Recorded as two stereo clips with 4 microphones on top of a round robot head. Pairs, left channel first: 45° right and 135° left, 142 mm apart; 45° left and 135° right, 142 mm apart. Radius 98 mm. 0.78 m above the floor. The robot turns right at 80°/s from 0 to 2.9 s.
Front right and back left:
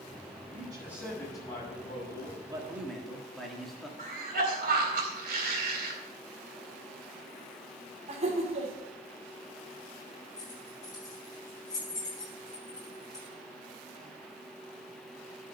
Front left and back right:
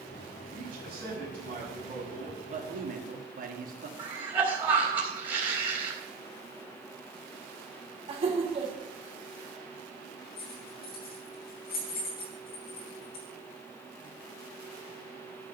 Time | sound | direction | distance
0.5 | a man speaking | 175° right | 6.5 m
2.5 | a man speaking | 170° right | 1.7 m
4.0 | a cough | 170° left | 2.5 m
8.1 | laughter | 175° left | 3 m
10.4 | keys jangling | 25° left | 6.5 m